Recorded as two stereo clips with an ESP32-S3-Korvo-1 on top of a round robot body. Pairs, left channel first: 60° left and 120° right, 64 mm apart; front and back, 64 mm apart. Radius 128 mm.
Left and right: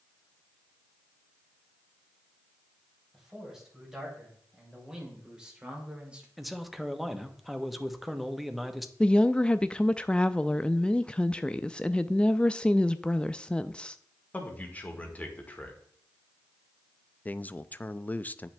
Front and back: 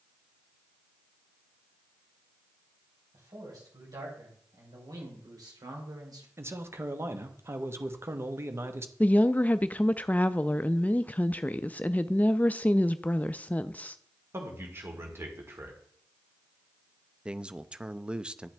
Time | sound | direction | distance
3.1 | a man speaking | 155° left | 4 m
6.4 | a man speaking | 155° left | 1.0 m
9.0 | a woman speaking | 10° left | 0.5 m
14.3 | a man speaking | 130° left | 1.8 m
17.2 | a man speaking | 110° left | 0.6 m